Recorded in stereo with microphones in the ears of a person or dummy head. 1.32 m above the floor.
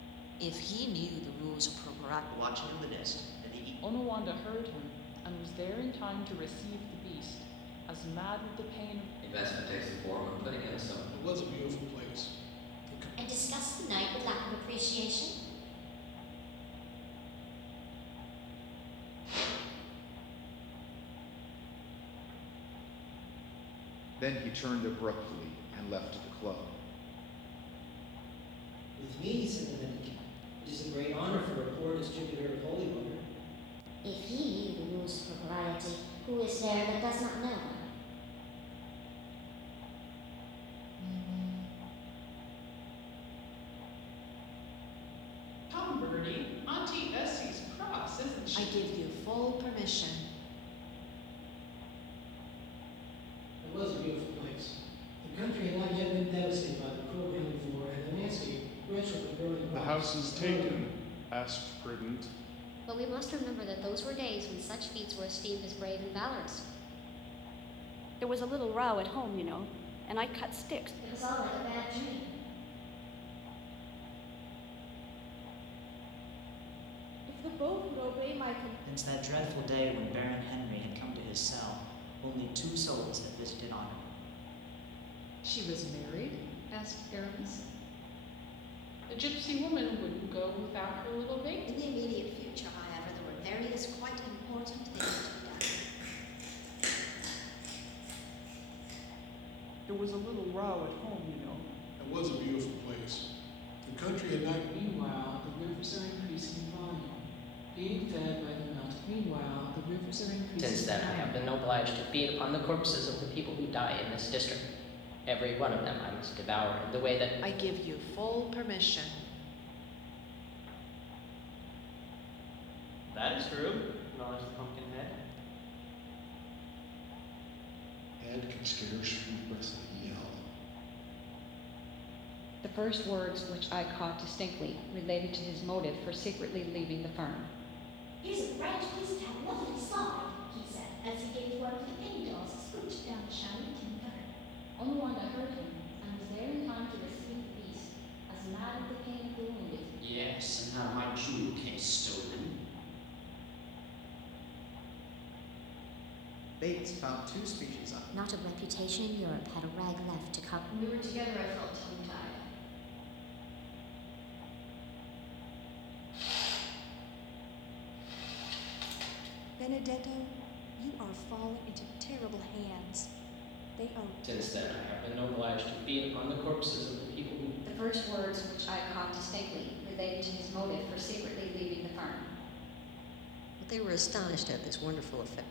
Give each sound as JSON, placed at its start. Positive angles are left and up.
{"t": 0.4, "sound": "a woman speaking", "side_deg": 75, "distance_m": 0.7}
{"t": 2.3, "sound": "a man speaking", "side_deg": -75, "distance_m": 1.2}
{"t": 3.8, "sound": "a woman speaking", "side_deg": 25, "distance_m": 0.7}
{"t": 9.2, "sound": "a man speaking", "side_deg": 30, "distance_m": 3.0}
{"t": 11.1, "sound": "a man speaking", "side_deg": 75, "distance_m": 1.9}
{"t": 13.2, "sound": "a woman speaking", "side_deg": -35, "distance_m": 1.5}
{"t": 19.2, "sound": "a whoosh", "side_deg": -40, "distance_m": 5.0}
{"t": 24.2, "sound": "a man speaking", "side_deg": 10, "distance_m": 0.6}
{"t": 29.0, "sound": "a man speaking", "side_deg": -25, "distance_m": 4.5}
{"t": 34.0, "sound": "a woman speaking", "side_deg": -20, "distance_m": 0.7}
{"t": 41.0, "sound": "a phone buzzing", "side_deg": -5, "distance_m": 0.9}
{"t": 45.7, "sound": "a woman speaking", "side_deg": 55, "distance_m": 4.0}
{"t": 48.5, "sound": "a woman speaking", "side_deg": 80, "distance_m": 0.9}
{"t": 53.6, "sound": "a man speaking", "side_deg": -20, "distance_m": 4.5}
{"t": 59.7, "sound": "a man speaking", "side_deg": 5, "distance_m": 0.6}
{"t": 62.9, "sound": "a woman speaking", "side_deg": 0, "distance_m": 0.9}
{"t": 68.2, "sound": "a woman speaking", "side_deg": -5, "distance_m": 0.5}
{"t": 71.0, "sound": "a woman speaking", "side_deg": -30, "distance_m": 2.5}
{"t": 77.3, "sound": "a woman speaking", "side_deg": -30, "distance_m": 0.5}
{"t": 78.8, "sound": "a man speaking", "side_deg": -70, "distance_m": 1.1}
{"t": 85.4, "sound": "a woman speaking", "side_deg": 15, "distance_m": 1.0}
{"t": 89.1, "sound": "a woman speaking", "side_deg": 20, "distance_m": 1.9}
{"t": 91.7, "sound": "a woman speaking", "side_deg": 60, "distance_m": 2.0}
{"t": 94.9, "sound": "chewing", "side_deg": -40, "distance_m": 2.0}
{"t": 99.9, "sound": "a woman speaking", "side_deg": -15, "distance_m": 1.0}
{"t": 102.0, "sound": "a man speaking", "side_deg": 70, "distance_m": 2.0}
{"t": 104.7, "sound": "a woman speaking", "side_deg": -10, "distance_m": 4.5}
{"t": 109.1, "sound": "a woman speaking", "side_deg": 45, "distance_m": 0.9}
{"t": 110.6, "sound": "a man speaking", "side_deg": 5, "distance_m": 1.5}
{"t": 117.4, "sound": "a woman speaking", "side_deg": 10, "distance_m": 0.9}
{"t": 123.1, "sound": "a man speaking", "side_deg": 10, "distance_m": 1.8}
{"t": 128.2, "sound": "a man speaking", "side_deg": -40, "distance_m": 1.5}
{"t": 132.6, "sound": "a woman speaking", "side_deg": 5, "distance_m": 0.5}
{"t": 138.2, "sound": "a woman speaking", "side_deg": -45, "distance_m": 2.5}
{"t": 144.8, "sound": "a woman speaking", "side_deg": -25, "distance_m": 1.5}
{"t": 150.0, "sound": "a woman speaking", "side_deg": -60, "distance_m": 2.5}
{"t": 156.6, "sound": "a man speaking", "side_deg": 65, "distance_m": 0.8}
{"t": 158.1, "sound": "a woman speaking", "side_deg": -65, "distance_m": 0.6}
{"t": 160.7, "sound": "a woman speaking", "side_deg": -15, "distance_m": 5.0}
{"t": 166.1, "sound": "a rattle", "side_deg": 50, "distance_m": 2.0}
{"t": 169.6, "sound": "a woman speaking", "side_deg": 65, "distance_m": 0.5}
{"t": 174.2, "sound": "a man speaking", "side_deg": -35, "distance_m": 2.0}
{"t": 177.7, "sound": "a woman speaking", "side_deg": -15, "distance_m": 2.0}
{"t": 183.6, "sound": "a woman speaking", "side_deg": 65, "distance_m": 0.7}